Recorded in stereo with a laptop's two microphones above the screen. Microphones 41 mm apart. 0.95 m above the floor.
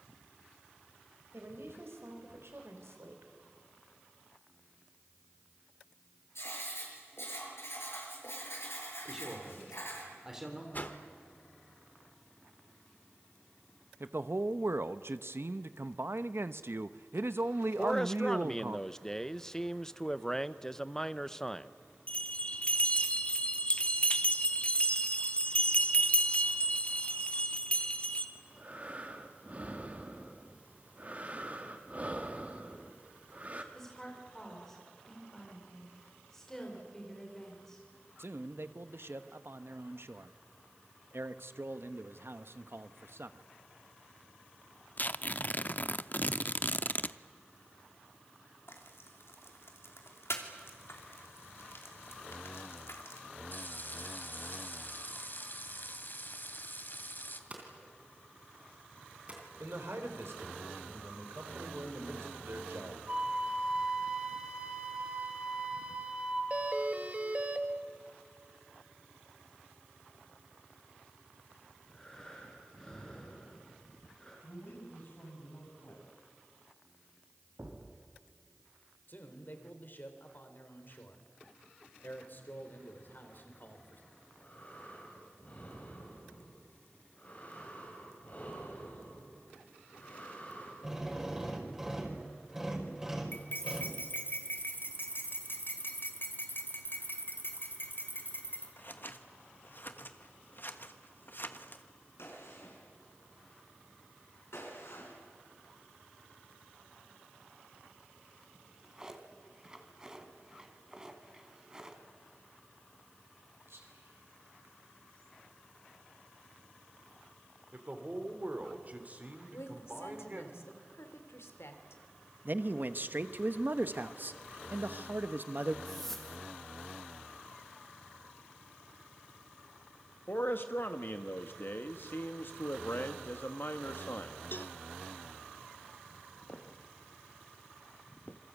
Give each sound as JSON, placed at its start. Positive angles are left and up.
{"t": 1.3, "sound": "a woman speaking", "side_deg": -85, "distance_m": 4.0}
{"t": 6.3, "sound": "writing", "side_deg": 75, "distance_m": 6.5}
{"t": 9.1, "sound": "a man speaking", "side_deg": -10, "distance_m": 3.0}
{"t": 10.7, "sound": "a whoosh", "side_deg": 45, "distance_m": 1.2}
{"t": 14.0, "sound": "a man speaking", "side_deg": -70, "distance_m": 0.7}
{"t": 17.8, "sound": "a man speaking", "side_deg": 15, "distance_m": 0.6}
{"t": 22.1, "sound": "a bell", "side_deg": 30, "distance_m": 1.5}
{"t": 28.4, "sound": "breathing", "side_deg": -35, "distance_m": 1.4}
{"t": 33.7, "sound": "a woman speaking", "side_deg": 10, "distance_m": 4.0}
{"t": 38.2, "sound": "a man speaking", "side_deg": -70, "distance_m": 1.0}
{"t": 45.0, "sound": "tearing paper", "side_deg": 40, "distance_m": 0.6}
{"t": 48.7, "sound": "frying", "side_deg": 75, "distance_m": 2.5}
{"t": 53.5, "sound": "frying", "side_deg": 50, "distance_m": 1.4}
{"t": 57.5, "sound": "hammering", "side_deg": -30, "distance_m": 3.5}
{"t": 59.6, "sound": "a man speaking", "side_deg": -75, "distance_m": 4.0}
{"t": 63.1, "sound": "a flute", "side_deg": -30, "distance_m": 4.0}
{"t": 66.5, "sound": "a doorbell", "side_deg": -35, "distance_m": 1.7}
{"t": 71.7, "sound": "breathing", "side_deg": 15, "distance_m": 5.5}
{"t": 74.4, "sound": "a man speaking", "side_deg": 50, "distance_m": 6.5}
{"t": 77.6, "sound": "a thud", "side_deg": -80, "distance_m": 5.5}
{"t": 79.1, "sound": "a man speaking", "side_deg": 50, "distance_m": 3.5}
{"t": 84.1, "sound": "breathing", "side_deg": 40, "distance_m": 5.0}
{"t": 90.8, "sound": "a drill", "side_deg": -15, "distance_m": 4.5}
{"t": 93.3, "sound": "cutlery clinking", "side_deg": 60, "distance_m": 2.5}
{"t": 98.8, "sound": "scissors", "side_deg": 50, "distance_m": 1.0}
{"t": 102.2, "sound": "a gunshot", "side_deg": 85, "distance_m": 5.5}
{"t": 108.5, "sound": "a drawer", "side_deg": -20, "distance_m": 2.5}
{"t": 113.7, "sound": "whispering", "side_deg": -70, "distance_m": 5.5}
{"t": 117.7, "sound": "a man speaking", "side_deg": -40, "distance_m": 3.5}
{"t": 119.5, "sound": "a woman speaking", "side_deg": 85, "distance_m": 3.0}
{"t": 122.5, "sound": "a man speaking", "side_deg": -50, "distance_m": 1.1}
{"t": 125.8, "sound": "a whoosh", "side_deg": 5, "distance_m": 2.5}
{"t": 130.3, "sound": "a man speaking", "side_deg": 55, "distance_m": 1.0}
{"t": 134.5, "sound": "a cowbell", "side_deg": 60, "distance_m": 0.5}
{"t": 136.5, "sound": "footsteps", "side_deg": 55, "distance_m": 1.8}